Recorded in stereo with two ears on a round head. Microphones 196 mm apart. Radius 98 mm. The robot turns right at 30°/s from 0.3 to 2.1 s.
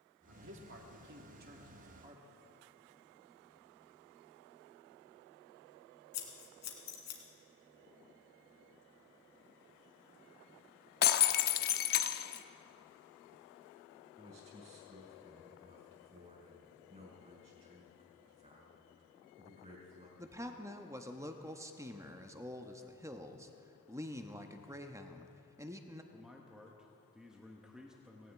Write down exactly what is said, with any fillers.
On his part, the king returns with the party. It was too slow for no rich drink found. The great flood. The Patna was a local steamer as old as the hills, lean like a greyhound, and eaten. For my part, these were increased by my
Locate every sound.
0.3 s a man speaking: 85° right, 1.6 m; by 2.2 s 30° right, 1.6 m
6.1 s scissors: 50° left (ahead or behind), 2.5 m
11.0 s breaking glass: 45° left (ahead or behind), 0.6 m
14.2 s a man speaking: 35° right (ahead or behind), 5 m
20.2 s a man speaking: 15° right (ahead or behind), 0.8 m
26.1 s a man speaking: 5° right (ahead or behind), 1.0 m